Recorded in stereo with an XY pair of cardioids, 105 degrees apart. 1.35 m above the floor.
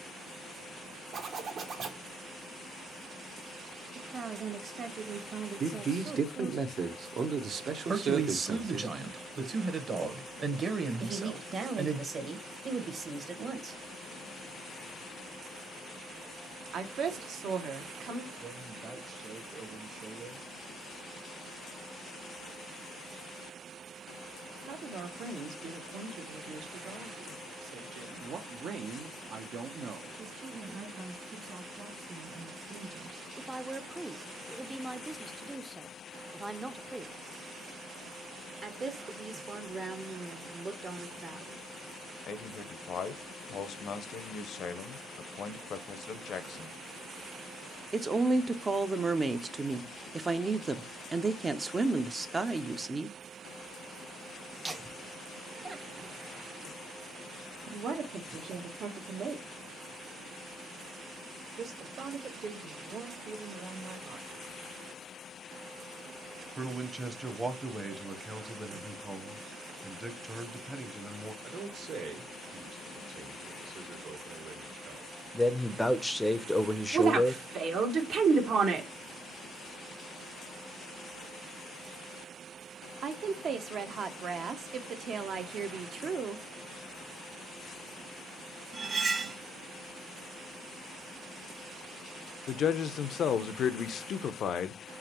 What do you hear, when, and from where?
1.1 s a zipper: 55° right, 1.1 m
4.0 s a woman speaking: 45° right, 1.4 m
5.6 s a man speaking: 50° right, 0.8 m
7.9 s a man speaking: 40° right, 1.1 m
11.0 s a woman speaking: 45° right, 1.2 m
16.7 s a woman speaking: 65° right, 1.0 m
18.4 s a man speaking: 40° right, 1.1 m
24.7 s a woman speaking: 70° right, 1.1 m
28.2 s a man speaking: 60° right, 0.6 m
30.2 s a woman speaking: 45° right, 1.8 m
33.4 s a woman speaking: 15° right, 0.5 m
38.6 s a woman speaking: 40° right, 0.8 m
42.3 s a man speaking: 60° left, 0.7 m
47.9 s a woman speaking: 25° right, 0.5 m
54.6 s laughter: 15° right, 0.9 m
57.7 s a woman speaking: 60° right, 0.8 m
61.6 s a woman speaking: 55° right, 1.5 m
66.6 s a man speaking: 15° right, 0.8 m
71.4 s a man speaking: 60° right, 1.6 m
75.3 s a man speaking: 5° left, 0.5 m
76.9 s a woman speaking: 60° right, 1.2 m
83.0 s a woman speaking: 55° right, 0.7 m
88.7 s cutlery clinking: 35° right, 1.3 m
92.5 s a man speaking: 60° left, 0.5 m